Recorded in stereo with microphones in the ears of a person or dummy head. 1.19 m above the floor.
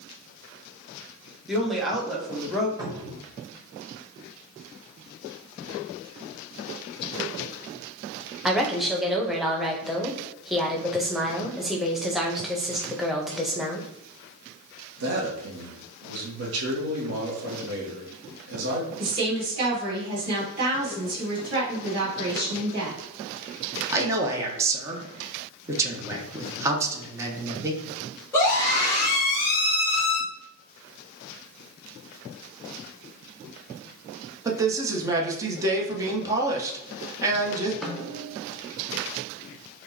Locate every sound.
1.5 s a woman speaking: centre (ahead or behind), 1.1 m
2.8 s a cupboard door: 15° right (ahead or behind), 1.1 m
8.4 s a woman speaking: centre (ahead or behind), 0.7 m
15.0 s a man speaking: 70° right (ahead or behind), 0.8 m
19.0 s a woman speaking: 45° right (ahead or behind), 1.9 m
23.9 s a man speaking: 15° right (ahead or behind), 0.6 m
28.3 s a scream: 10° left (ahead or behind), 1.6 m
34.5 s a man speaking: 20° right (ahead or behind), 0.8 m
37.8 s a snare drum: centre (ahead or behind), 0.5 m